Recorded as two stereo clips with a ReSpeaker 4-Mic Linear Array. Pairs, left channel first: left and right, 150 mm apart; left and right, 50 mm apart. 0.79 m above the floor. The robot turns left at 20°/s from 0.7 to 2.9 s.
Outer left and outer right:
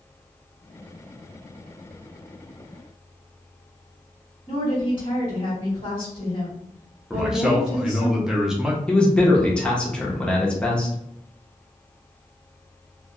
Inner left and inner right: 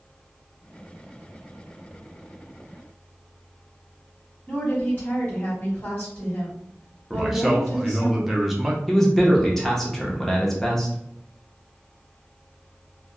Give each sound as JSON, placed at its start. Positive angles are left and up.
{"t": 4.5, "sound": "a woman speaking", "side_deg": 35, "distance_m": 1.3}
{"t": 7.1, "sound": "a man speaking", "side_deg": -5, "distance_m": 0.5}
{"t": 8.9, "sound": "a man speaking", "side_deg": 5, "distance_m": 0.6}